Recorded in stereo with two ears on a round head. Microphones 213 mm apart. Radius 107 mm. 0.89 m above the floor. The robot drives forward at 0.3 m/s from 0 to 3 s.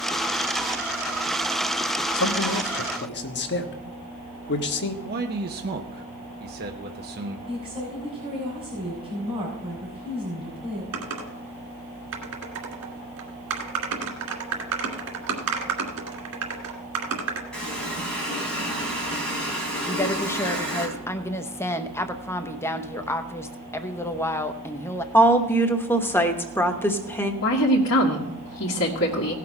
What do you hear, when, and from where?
2.1 s a man speaking: 60° left (ahead or behind), 1.2 m; by 5.0 s 50° left (ahead or behind), 1.3 m
5.0 s a man speaking: 45° right (ahead or behind), 0.8 m
7.5 s a woman speaking: 25° right (ahead or behind), 4.5 m
10.9 s typing on a keyboard: 75° right (ahead or behind), 2.5 m
17.5 s a running tap: 5° left (ahead or behind), 5 m
19.9 s a woman speaking: 10° left (ahead or behind), 0.7 m
25.1 s a woman speaking: 10° left (ahead or behind), 1.0 m
27.4 s a woman speaking: 55° left (ahead or behind), 1.6 m